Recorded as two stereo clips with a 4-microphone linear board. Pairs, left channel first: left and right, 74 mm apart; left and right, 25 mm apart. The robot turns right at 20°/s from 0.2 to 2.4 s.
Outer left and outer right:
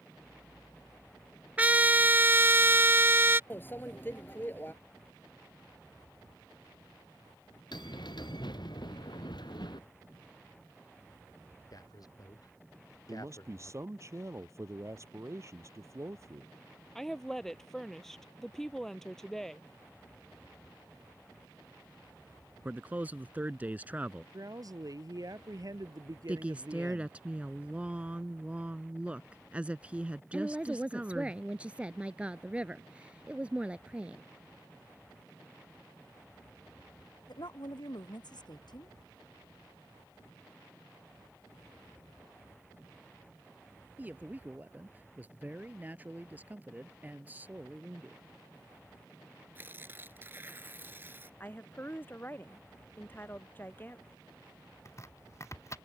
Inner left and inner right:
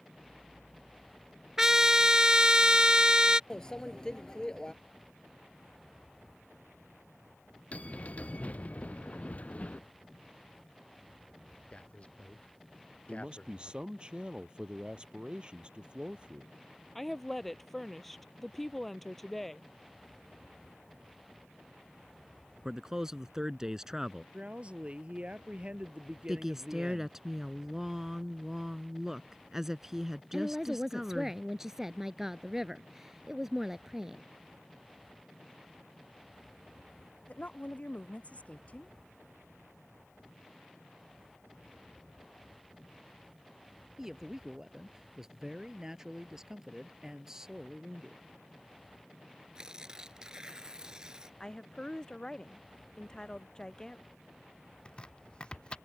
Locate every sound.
1.6 s a trumpet: 20° right (ahead or behind); by 3.4 s 30° right (ahead or behind)
3.5 s a microwave: 30° left (ahead or behind)
7.7 s a bell: 80° left
11.7 s a man speaking: 55° left (ahead or behind)
13.1 s a man speaking: 40° right (ahead or behind)
16.9 s a woman speaking: 5° left (ahead or behind)
22.6 s a man speaking: 20° right (ahead or behind)
24.3 s a woman speaking: 55° right (ahead or behind)
26.3 s a woman speaking: 15° right (ahead or behind)
30.3 s a woman speaking: 15° right (ahead or behind)
37.3 s a woman speaking: 75° left (ahead or behind)
44.0 s a man speaking: 25° right (ahead or behind)
49.5 s tearing paper: 30° right (ahead or behind)
51.4 s a woman speaking: 30° left (ahead or behind)
54.9 s chopping: 40° left (ahead or behind)